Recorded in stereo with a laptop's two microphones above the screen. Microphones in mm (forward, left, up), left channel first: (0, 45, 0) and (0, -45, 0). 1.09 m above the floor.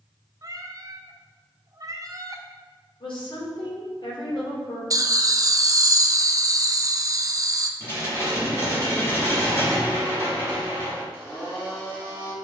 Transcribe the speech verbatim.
Was something every little girl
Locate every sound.
0.4 s a cat meowing: 40° right (ahead or behind), 0.6 m
3.0 s a woman speaking: 60° left (ahead or behind), 2.5 m
4.9 s laughter: 40° right (ahead or behind), 0.6 m
7.8 s dishes clattering: 30° left (ahead or behind), 1.9 m
11.1 s a blender: 35° left (ahead or behind), 2.5 m